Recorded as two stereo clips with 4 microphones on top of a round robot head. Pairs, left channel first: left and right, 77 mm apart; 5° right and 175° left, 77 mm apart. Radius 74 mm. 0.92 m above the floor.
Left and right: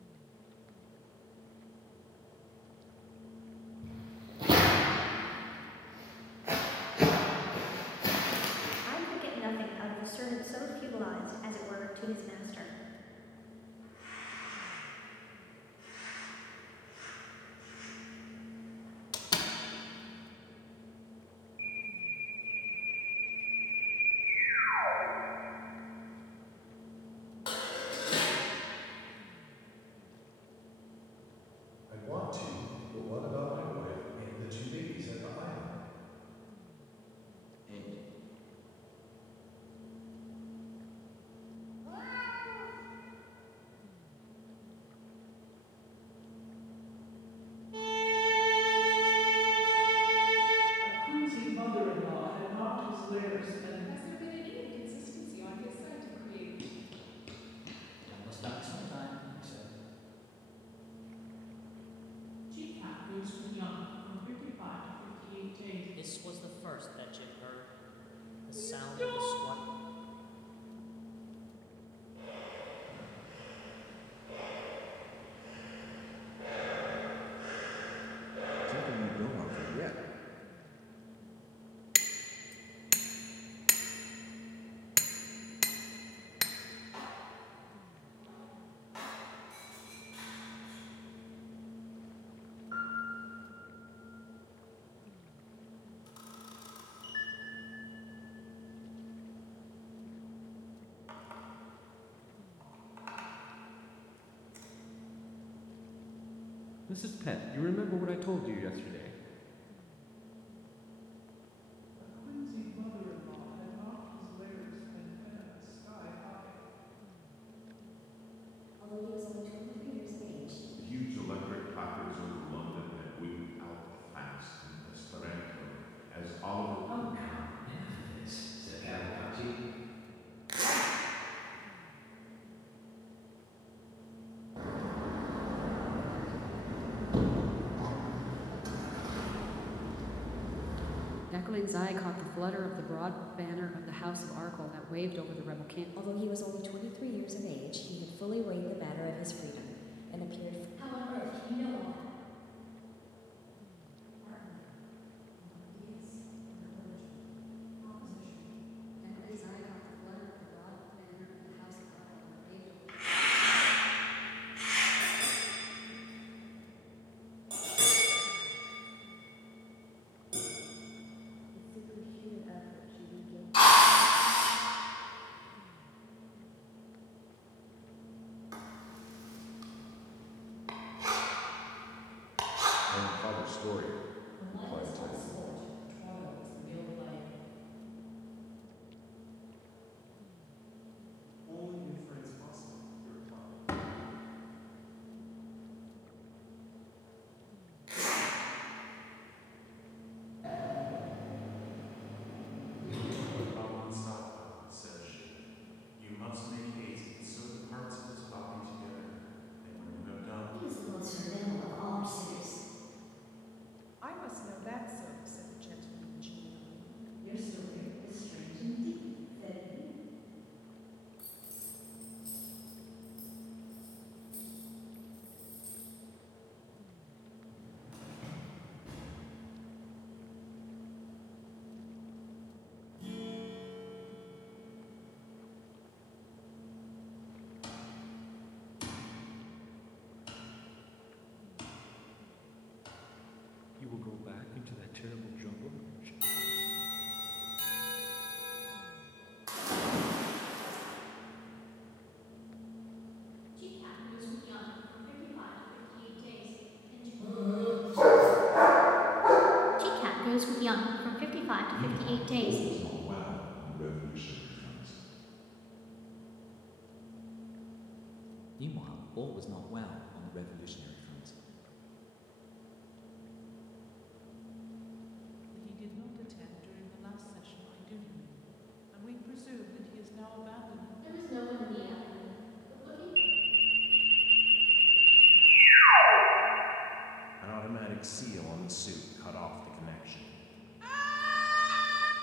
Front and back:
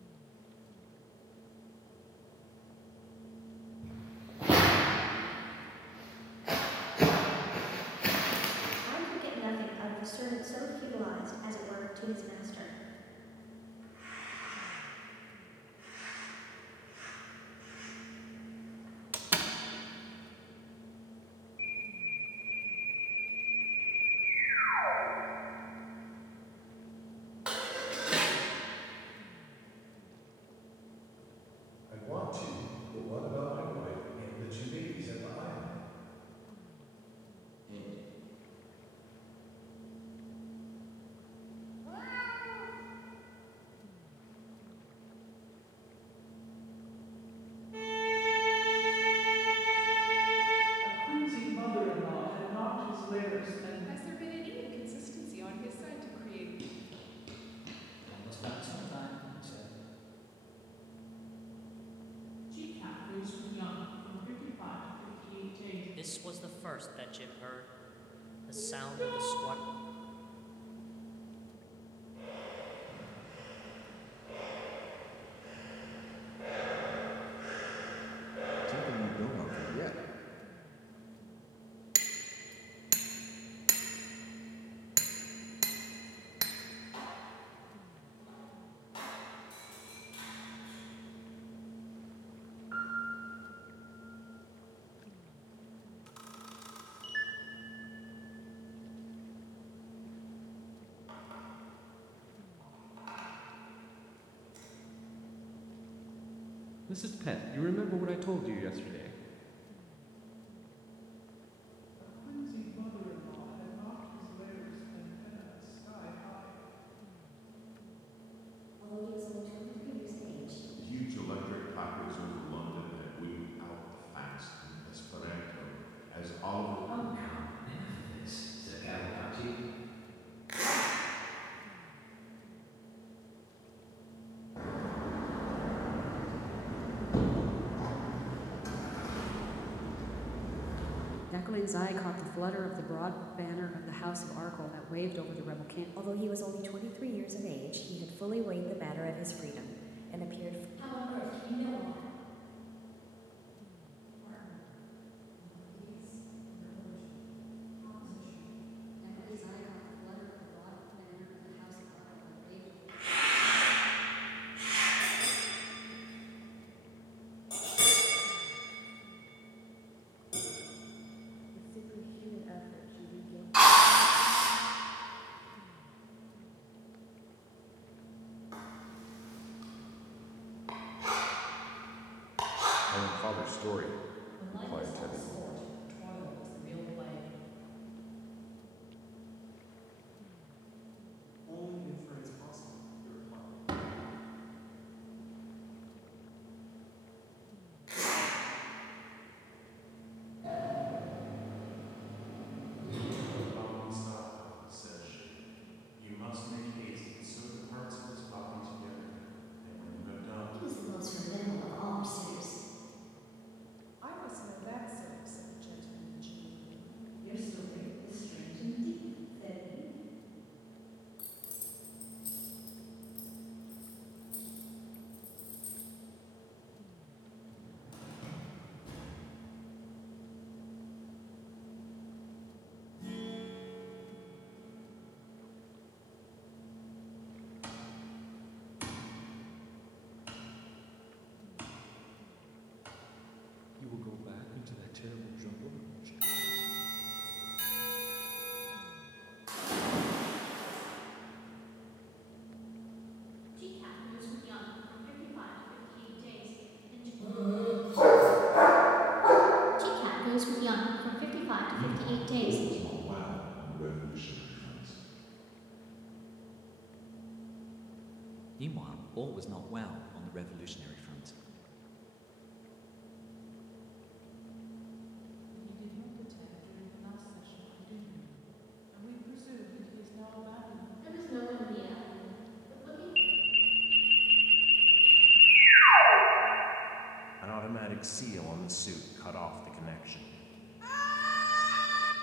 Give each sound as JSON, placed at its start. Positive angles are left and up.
{"t": 3.8, "sound": "footsteps", "azimuth_deg": -110, "distance_m": 1.9}
{"t": 8.9, "sound": "a woman speaking", "azimuth_deg": 155, "distance_m": 1.6}
{"t": 13.8, "sound": "tearing paper", "azimuth_deg": 105, "distance_m": 2.5}
{"t": 19.1, "sound": "a door slam", "azimuth_deg": 110, "distance_m": 0.7}
{"t": 21.6, "sound": "an alarm", "azimuth_deg": -50, "distance_m": 1.6}
{"t": 27.5, "sound": "dishes clattering", "azimuth_deg": 95, "distance_m": 0.9}
{"t": 31.9, "sound": "a man speaking", "azimuth_deg": -125, "distance_m": 3.0}
{"t": 37.7, "sound": "a man speaking", "azimuth_deg": 170, "distance_m": 2.0}
{"t": 41.8, "sound": "a cat meowing", "azimuth_deg": -60, "distance_m": 0.7}
{"t": 47.7, "sound": "a violin", "azimuth_deg": -115, "distance_m": 0.7}
{"t": 50.8, "sound": "a woman speaking", "azimuth_deg": -80, "distance_m": 3.5}
{"t": 53.9, "sound": "a woman speaking", "azimuth_deg": 90, "distance_m": 1.8}
{"t": 56.6, "sound": "running footsteps", "azimuth_deg": -155, "distance_m": 1.5}
{"t": 58.1, "sound": "a man speaking", "azimuth_deg": -10, "distance_m": 1.6}
{"t": 62.5, "sound": "a woman speaking", "azimuth_deg": -50, "distance_m": 2.0}
{"t": 66.0, "sound": "a man speaking", "azimuth_deg": 85, "distance_m": 0.8}
{"t": 68.5, "sound": "crying", "azimuth_deg": 170, "distance_m": 0.5}
{"t": 72.2, "sound": "breathing", "azimuth_deg": -100, "distance_m": 2.0}
{"t": 78.7, "sound": "a man speaking", "azimuth_deg": -40, "distance_m": 0.7}
{"t": 82.0, "sound": "hammering", "azimuth_deg": 180, "distance_m": 0.6}
{"t": 86.9, "sound": "dishes clattering", "azimuth_deg": 0, "distance_m": 1.9}
{"t": 92.7, "sound": "a piano", "azimuth_deg": -115, "distance_m": 1.6}
{"t": 96.1, "sound": "a camera shutter", "azimuth_deg": 75, "distance_m": 0.9}
{"t": 101.1, "sound": "a running tap", "azimuth_deg": -150, "distance_m": 1.2}
{"t": 106.9, "sound": "a man speaking", "azimuth_deg": 115, "distance_m": 0.6}
{"t": 112.0, "sound": "a woman speaking", "azimuth_deg": -45, "distance_m": 0.9}
{"t": 118.8, "sound": "a woman speaking", "azimuth_deg": -165, "distance_m": 2.5}
{"t": 120.8, "sound": "a man speaking", "azimuth_deg": 20, "distance_m": 1.2}
{"t": 126.9, "sound": "a man speaking", "azimuth_deg": -40, "distance_m": 2.0}
{"t": 130.5, "sound": "a zipper", "azimuth_deg": -110, "distance_m": 1.0}
{"t": 134.6, "sound": "a door slam", "azimuth_deg": -55, "distance_m": 0.8}
{"t": 141.3, "sound": "a woman speaking", "azimuth_deg": -35, "distance_m": 0.6}
{"t": 146.0, "sound": "a woman speaking", "azimuth_deg": 110, "distance_m": 0.8}
{"t": 150.8, "sound": "a woman speaking", "azimuth_deg": -10, "distance_m": 3.0}
{"t": 154.2, "sound": "a man speaking", "azimuth_deg": 10, "distance_m": 3.0}
{"t": 159.0, "sound": "a woman speaking", "azimuth_deg": 140, "distance_m": 1.8}
{"t": 162.9, "sound": "tearing paper", "azimuth_deg": 175, "distance_m": 2.0}
{"t": 165.0, "sound": "a clink", "azimuth_deg": -50, "distance_m": 3.0}
{"t": 171.5, "sound": "a woman speaking", "azimuth_deg": 40, "distance_m": 0.6}
{"t": 173.5, "sound": "a drill", "azimuth_deg": 95, "distance_m": 3.5}
{"t": 178.5, "sound": "writing", "azimuth_deg": -125, "distance_m": 0.8}
{"t": 182.9, "sound": "a man speaking", "azimuth_deg": 55, "distance_m": 0.9}
{"t": 184.4, "sound": "a woman speaking", "azimuth_deg": 75, "distance_m": 3.0}
{"t": 191.2, "sound": "a man speaking", "azimuth_deg": 35, "distance_m": 2.0}
{"t": 193.7, "sound": "a door slam", "azimuth_deg": 150, "distance_m": 0.7}
{"t": 197.9, "sound": "a zipper", "azimuth_deg": -55, "distance_m": 3.0}
{"t": 200.4, "sound": "a sliding door", "azimuth_deg": 170, "distance_m": 2.5}
{"t": 203.5, "sound": "a man speaking", "azimuth_deg": 150, "distance_m": 3.0}
{"t": 210.5, "sound": "a woman speaking", "azimuth_deg": 25, "distance_m": 2.0}
{"t": 214.0, "sound": "a woman speaking", "azimuth_deg": -165, "distance_m": 1.2}
{"t": 217.2, "sound": "a woman speaking", "azimuth_deg": -45, "distance_m": 3.0}
{"t": 221.2, "sound": "keys jangling", "azimuth_deg": 5, "distance_m": 1.1}
{"t": 227.5, "sound": "a cupboard door", "azimuth_deg": -10, "distance_m": 1.9}
{"t": 233.0, "sound": "a guitar", "azimuth_deg": -70, "distance_m": 2.0}
{"t": 237.6, "sound": "an alarm clock", "azimuth_deg": 110, "distance_m": 1.1}
{"t": 243.8, "sound": "a man speaking", "azimuth_deg": 155, "distance_m": 0.8}
{"t": 246.2, "sound": "a bell", "azimuth_deg": 105, "distance_m": 2.5}
{"t": 249.5, "sound": "a splash", "azimuth_deg": -130, "distance_m": 1.3}
{"t": 253.6, "sound": "a woman speaking", "azimuth_deg": 110, "distance_m": 3.0}
{"t": 257.2, "sound": "a dog barking", "azimuth_deg": -5, "distance_m": 3.0}
{"t": 259.8, "sound": "a woman speaking", "azimuth_deg": -165, "distance_m": 1.1}
{"t": 261.8, "sound": "a man speaking", "azimuth_deg": 160, "distance_m": 1.4}
{"t": 268.6, "sound": "a man speaking", "azimuth_deg": 90, "distance_m": 0.6}
{"t": 275.5, "sound": "a woman speaking", "azimuth_deg": 175, "distance_m": 1.4}
{"t": 281.0, "sound": "a woman speaking", "azimuth_deg": -90, "distance_m": 3.5}
{"t": 283.2, "sound": "an alarm", "azimuth_deg": -90, "distance_m": 1.5}
{"t": 287.4, "sound": "a man speaking", "azimuth_deg": 45, "distance_m": 0.6}
{"t": 290.8, "sound": "a scream", "azimuth_deg": -20, "distance_m": 0.7}